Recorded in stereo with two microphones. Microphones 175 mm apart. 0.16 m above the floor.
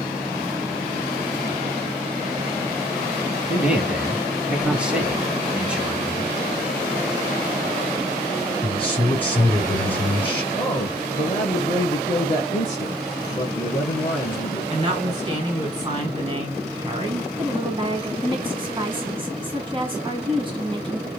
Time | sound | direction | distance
3.5 | a man speaking | 5° right (ahead or behind) | 1.0 m
8.6 | a man speaking | 25° left (ahead or behind) | 3.5 m
10.5 | a man speaking | 45° left (ahead or behind) | 2.5 m
14.7 | a woman speaking | 25° right (ahead or behind) | 1.4 m
17.4 | a woman speaking | 30° right (ahead or behind) | 1.2 m